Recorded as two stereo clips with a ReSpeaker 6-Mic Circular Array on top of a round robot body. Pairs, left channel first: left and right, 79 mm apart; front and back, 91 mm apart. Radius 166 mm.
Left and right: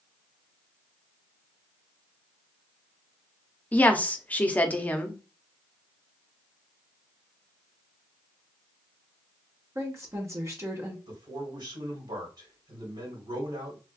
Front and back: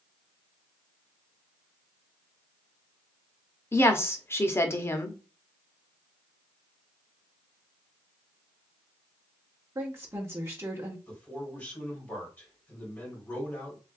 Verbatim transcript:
Yes, she said to him. Frank Spencer stirred un- The four were soon embarked, and the men rowed out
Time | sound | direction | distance
3.7 | a woman speaking | 35° left | 0.9 m
9.8 | a woman speaking | 130° right | 1.2 m
11.1 | a man speaking | 70° right | 2.5 m